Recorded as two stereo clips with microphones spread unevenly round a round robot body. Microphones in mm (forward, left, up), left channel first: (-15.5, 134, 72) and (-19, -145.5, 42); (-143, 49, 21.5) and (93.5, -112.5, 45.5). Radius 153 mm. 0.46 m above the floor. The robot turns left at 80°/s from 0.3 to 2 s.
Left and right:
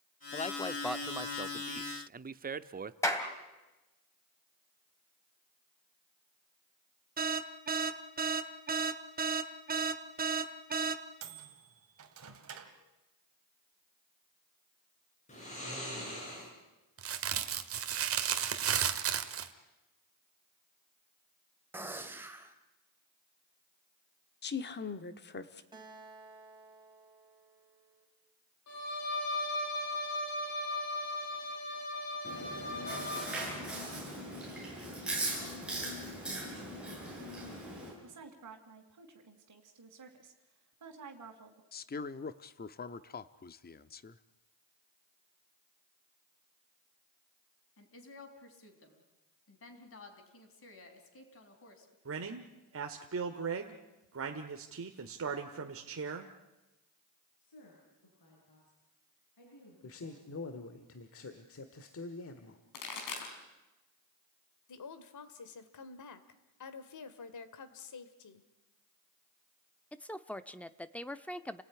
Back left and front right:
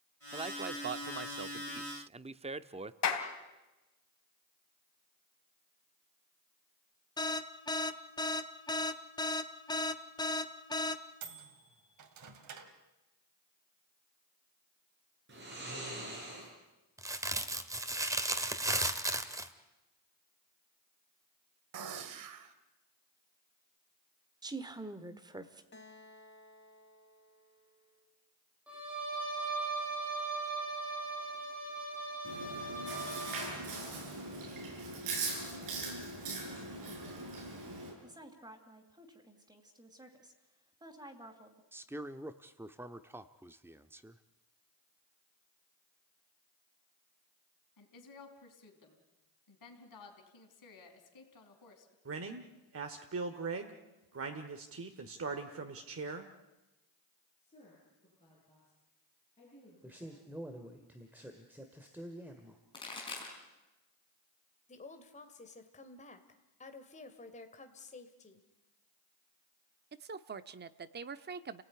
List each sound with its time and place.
0.3 s a man speaking: 40° left, 0.8 m; by 2.9 s 95° right, 0.8 m
3.0 s a clap: 170° left, 3 m
7.2 s an alarm: 140° right, 1.4 m
11.2 s a microwave: 55° right, 2.5 m
15.3 s snoring: 20° left, 8 m
17.0 s a crack: 115° right, 1.6 m
21.7 s a gunshot: 10° right, 1.7 m
24.4 s a woman speaking: 45° left, 1.4 m
25.7 s a guitar: 165° right, 3.5 m
28.7 s a violin: 50° left, 6.5 m
32.2 s chewing: 5° right, 7.5 m
38.0 s a woman speaking: 110° right, 2.5 m
41.7 s a man speaking: 50° left, 0.8 m
47.8 s a woman speaking: 130° left, 4.5 m
52.0 s a man speaking: 70° right, 1.5 m
57.4 s a woman speaking: 75° left, 7.5 m
59.8 s a man speaking: 50° left, 1.6 m
62.7 s a pop: 70° left, 5 m
64.7 s a woman speaking: 85° left, 2 m
69.9 s a woman speaking: straight ahead, 0.8 m